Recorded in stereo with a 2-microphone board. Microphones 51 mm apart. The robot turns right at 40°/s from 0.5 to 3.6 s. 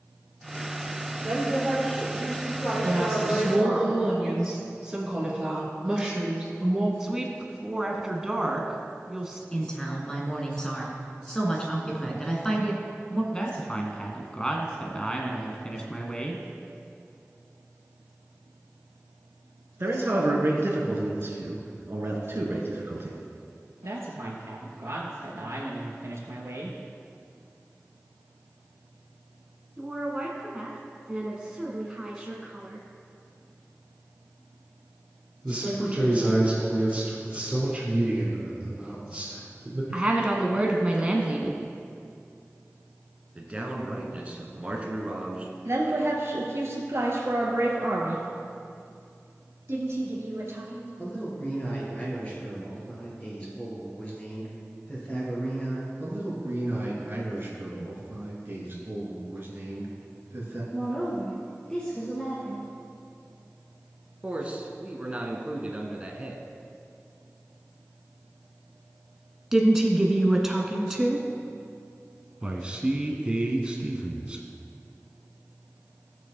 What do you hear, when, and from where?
1.2 s a woman speaking: 20° right, 4 m; by 3.8 s 75° left, 4 m
2.8 s a woman speaking: 50° right, 2.5 m; by 6.9 s 20° right, 2.5 m
7.0 s a woman speaking: 10° right (ahead or behind), 1.1 m
9.5 s a woman speaking: 15° left (ahead or behind), 1.6 m
13.3 s a man speaking: 15° left (ahead or behind), 1.2 m
19.8 s a man speaking: 50° right (ahead or behind), 1.9 m
23.8 s a man speaking: 65° right (ahead or behind), 2 m
29.8 s a woman speaking: 15° right (ahead or behind), 1.6 m
35.4 s a man speaking: 15° right (ahead or behind), 3 m
39.9 s a woman speaking: 25° right (ahead or behind), 1.1 m
43.4 s a man speaking: 25° right (ahead or behind), 1.8 m
45.6 s a woman speaking: 60° right (ahead or behind), 2 m
49.7 s a woman speaking: 60° right (ahead or behind), 2.5 m
51.0 s a man speaking: 25° left (ahead or behind), 3.5 m
56.0 s a man speaking: 50° right (ahead or behind), 2.5 m
60.7 s a woman speaking: 15° left (ahead or behind), 2.5 m
64.2 s a man speaking: 25° right (ahead or behind), 1.4 m
69.5 s a woman speaking: 10° right (ahead or behind), 1.3 m
72.4 s a man speaking: 20° right (ahead or behind), 1.1 m